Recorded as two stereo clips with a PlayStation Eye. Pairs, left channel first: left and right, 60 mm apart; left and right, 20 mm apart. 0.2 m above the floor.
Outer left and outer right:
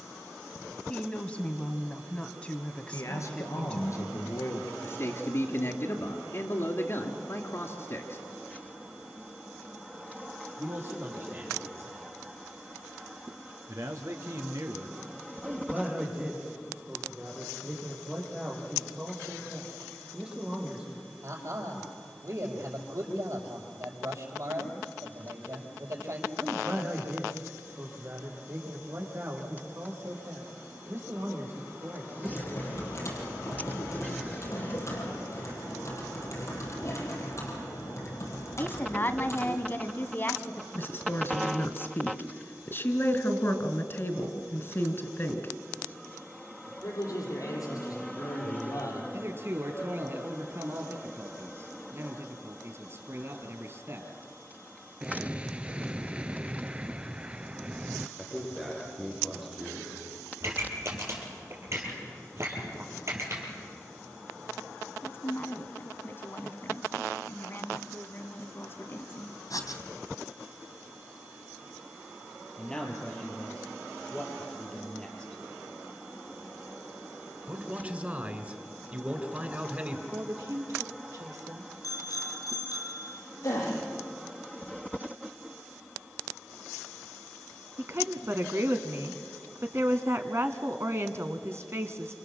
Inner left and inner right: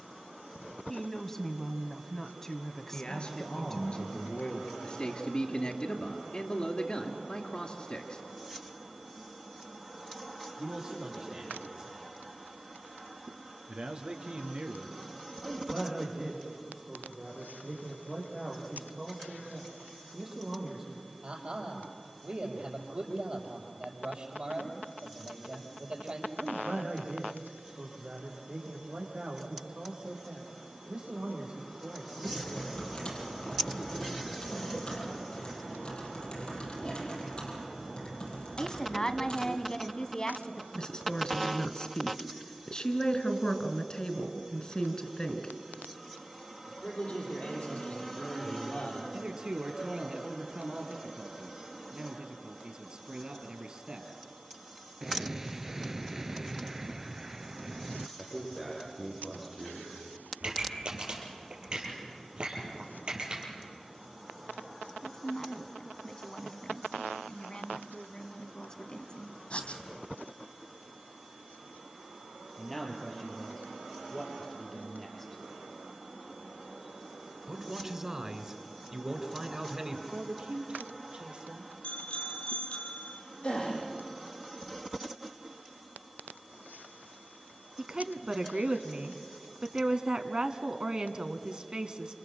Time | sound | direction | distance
0.9 | a woman speaking | 20° left (ahead or behind) | 1.5 m
2.9 | a man speaking | 55° left (ahead or behind) | 3.5 m
4.8 | a man speaking | 50° left (ahead or behind) | 2 m
10.6 | a man speaking | 35° right (ahead or behind) | 9.5 m
13.7 | a man speaking | 60° right (ahead or behind) | 3 m
15.4 | a man speaking | 15° right (ahead or behind) | 7.5 m
21.2 | a man speaking | 60° right (ahead or behind) | 6 m
26.4 | a man speaking | 40° right (ahead or behind) | 8.5 m
32.2 | typing on a keyboard | 50° left (ahead or behind) | 6.5 m
38.6 | a woman speaking | 35° left (ahead or behind) | 1.5 m
40.8 | a woman speaking | 40° left (ahead or behind) | 2 m
46.7 | a man speaking | 70° left (ahead or behind) | 7 m
49.1 | a man speaking | 45° right (ahead or behind) | 3.5 m
55.0 | an explosion | 20° right (ahead or behind) | 0.6 m
58.2 | a man speaking | 5° right (ahead or behind) | 7.5 m
60.4 | a pop | 50° right (ahead or behind) | 6.5 m
65.0 | a woman speaking | 40° left (ahead or behind) | 1.5 m
69.5 | writing | 75° left (ahead or behind) | 3 m
72.6 | a man speaking | 10° left (ahead or behind) | 4 m
77.5 | a man speaking | 25° right (ahead or behind) | 2.5 m
80.1 | a woman speaking | 70° right (ahead or behind) | 4 m
81.8 | a bicycle bell | 80° left | 4.5 m
83.4 | a gasp | 60° left (ahead or behind) | 10 m
87.8 | a woman speaking | 50° right (ahead or behind) | 1.6 m